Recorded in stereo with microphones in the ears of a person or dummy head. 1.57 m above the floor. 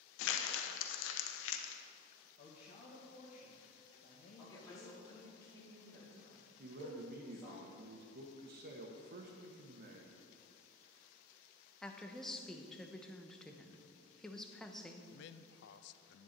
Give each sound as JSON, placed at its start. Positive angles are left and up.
{"t": 0.2, "sound": "crumpling", "side_deg": 80, "distance_m": 1.0}
{"t": 2.4, "sound": "a man speaking", "side_deg": 50, "distance_m": 1.9}
{"t": 4.4, "sound": "a woman speaking", "side_deg": 20, "distance_m": 4.5}
{"t": 6.6, "sound": "a man speaking", "side_deg": -55, "distance_m": 1.3}
{"t": 11.8, "sound": "a woman speaking", "side_deg": 0, "distance_m": 0.9}
{"t": 15.1, "sound": "a man speaking", "side_deg": 65, "distance_m": 0.5}